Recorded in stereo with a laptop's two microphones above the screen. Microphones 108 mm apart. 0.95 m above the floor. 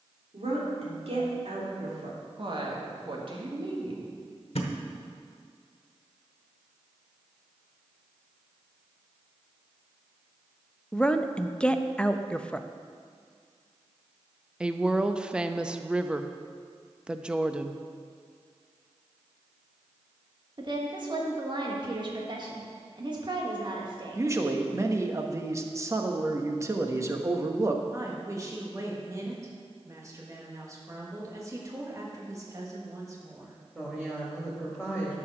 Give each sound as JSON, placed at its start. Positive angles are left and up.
{"t": 0.3, "sound": "a woman speaking", "side_deg": -75, "distance_m": 3.0}
{"t": 2.4, "sound": "a woman speaking", "side_deg": -50, "distance_m": 1.5}
{"t": 4.5, "sound": "a thud", "side_deg": 65, "distance_m": 1.0}
{"t": 10.9, "sound": "a woman speaking", "side_deg": 10, "distance_m": 0.6}
{"t": 14.6, "sound": "a woman speaking", "side_deg": -10, "distance_m": 0.6}
{"t": 20.6, "sound": "a woman speaking", "side_deg": -45, "distance_m": 1.4}
{"t": 24.1, "sound": "a man speaking", "side_deg": -25, "distance_m": 1.1}
{"t": 27.9, "sound": "a woman speaking", "side_deg": -30, "distance_m": 1.4}
{"t": 33.8, "sound": "a woman speaking", "side_deg": -10, "distance_m": 3.0}